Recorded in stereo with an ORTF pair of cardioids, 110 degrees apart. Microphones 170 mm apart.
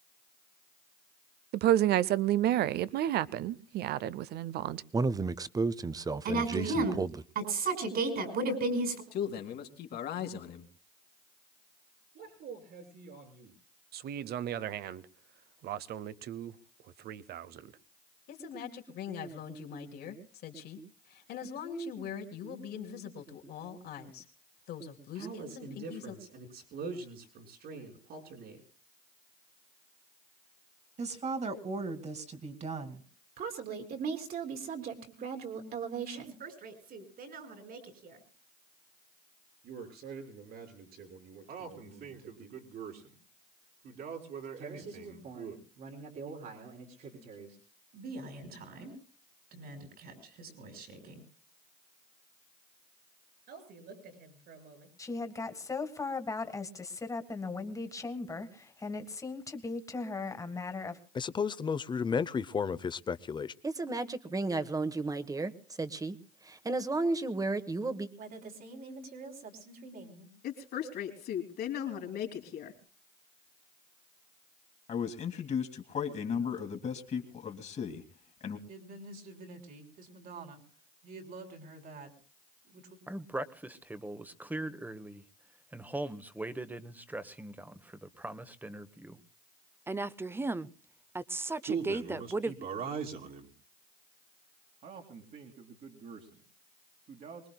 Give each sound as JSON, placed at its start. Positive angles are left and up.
{"t": 1.5, "sound": "a woman speaking", "azimuth_deg": -70, "distance_m": 0.7}
{"t": 4.9, "sound": "a man speaking", "azimuth_deg": -20, "distance_m": 0.6}
{"t": 6.2, "sound": "a woman speaking", "azimuth_deg": -65, "distance_m": 5.5}
{"t": 9.1, "sound": "a man speaking", "azimuth_deg": 70, "distance_m": 2.5}
{"t": 12.2, "sound": "a man speaking", "azimuth_deg": -70, "distance_m": 7.0}
{"t": 13.9, "sound": "a man speaking", "azimuth_deg": -65, "distance_m": 0.9}
{"t": 18.3, "sound": "a woman speaking", "azimuth_deg": 70, "distance_m": 3.5}
{"t": 25.1, "sound": "a man speaking", "azimuth_deg": -70, "distance_m": 6.5}
{"t": 31.0, "sound": "a woman speaking", "azimuth_deg": -40, "distance_m": 2.5}
{"t": 33.4, "sound": "a woman speaking", "azimuth_deg": -60, "distance_m": 3.5}
{"t": 36.1, "sound": "a woman speaking", "azimuth_deg": -65, "distance_m": 5.0}
{"t": 39.6, "sound": "a man speaking", "azimuth_deg": -70, "distance_m": 6.5}
{"t": 41.5, "sound": "a man speaking", "azimuth_deg": -65, "distance_m": 3.5}
{"t": 44.6, "sound": "a man speaking", "azimuth_deg": -65, "distance_m": 3.5}
{"t": 47.9, "sound": "a woman speaking", "azimuth_deg": -70, "distance_m": 6.0}
{"t": 53.5, "sound": "a woman speaking", "azimuth_deg": -70, "distance_m": 7.0}
{"t": 55.0, "sound": "a woman speaking", "azimuth_deg": 20, "distance_m": 1.8}
{"t": 61.1, "sound": "a man speaking", "azimuth_deg": 30, "distance_m": 0.7}
{"t": 63.6, "sound": "a woman speaking", "azimuth_deg": -20, "distance_m": 1.2}
{"t": 68.2, "sound": "a woman speaking", "azimuth_deg": -60, "distance_m": 3.5}
{"t": 70.4, "sound": "a woman speaking", "azimuth_deg": 70, "distance_m": 3.5}
{"t": 74.9, "sound": "a man speaking", "azimuth_deg": 45, "distance_m": 2.5}
{"t": 78.7, "sound": "a woman speaking", "azimuth_deg": -60, "distance_m": 3.5}
{"t": 83.1, "sound": "a man speaking", "azimuth_deg": -10, "distance_m": 1.0}
{"t": 89.9, "sound": "a woman speaking", "azimuth_deg": -15, "distance_m": 0.6}
{"t": 91.6, "sound": "a man speaking", "azimuth_deg": -60, "distance_m": 3.0}
{"t": 94.8, "sound": "a man speaking", "azimuth_deg": -55, "distance_m": 2.5}